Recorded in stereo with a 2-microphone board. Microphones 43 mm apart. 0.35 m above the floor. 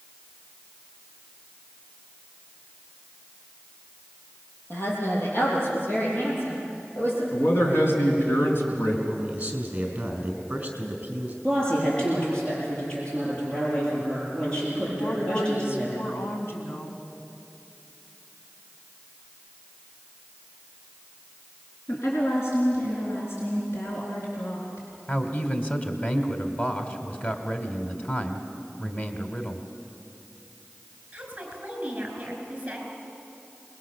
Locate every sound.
4.7 s a woman speaking: 55° left (ahead or behind), 9 m; by 7.2 s 45° left (ahead or behind), 11 m
7.3 s a man speaking: 60° left (ahead or behind), 4.5 m
9.1 s a man speaking: 30° right (ahead or behind), 4 m
11.4 s a woman speaking: 20° left (ahead or behind), 8 m
15.0 s a woman speaking: 70° left (ahead or behind), 3.5 m
21.9 s a woman speaking: 75° left (ahead or behind), 4 m
25.1 s a man speaking: 35° left (ahead or behind), 2.0 m
31.1 s a woman speaking: 25° right (ahead or behind), 5 m